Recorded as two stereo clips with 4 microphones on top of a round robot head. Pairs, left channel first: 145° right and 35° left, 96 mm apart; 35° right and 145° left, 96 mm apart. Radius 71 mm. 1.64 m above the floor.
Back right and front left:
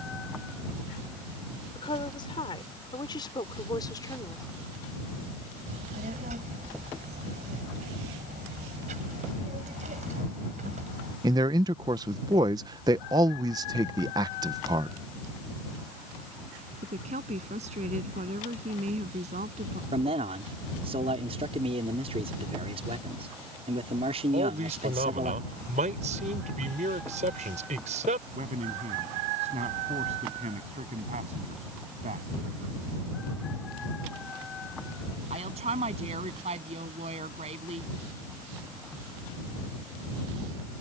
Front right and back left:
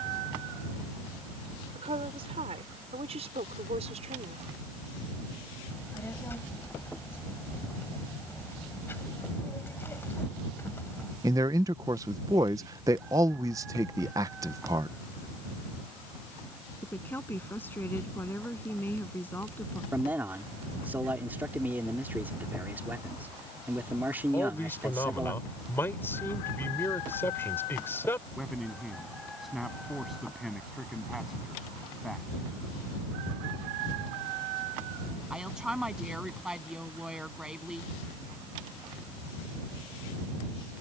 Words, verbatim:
The colour was high, and when she spoke, her voice was tremulous. I don't know. In their intercourse with boys, they always take the active part. But the Kelpie, frustrated, whatever he may have resolved upon. From then on, Zola instructed me in the mysteries of the various weapons, and with the Martian young, all these phenomena might seem to be mere exceptions, except weapon in hand. Snap forced the panic stricken passengers back to their berths. I'll try, my dear, replied the old lawyer gravely.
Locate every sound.
1.8 s a woman speaking: 175° left; by 4.4 s 160° left
5.7 s a child speaking: 35° left
11.2 s a man speaking: 85° left
16.8 s a woman speaking: 35° left
19.9 s a man speaking: 70° left
24.3 s a man speaking: 30° left
28.4 s a man speaking: 55° left
35.3 s a woman speaking: 60° left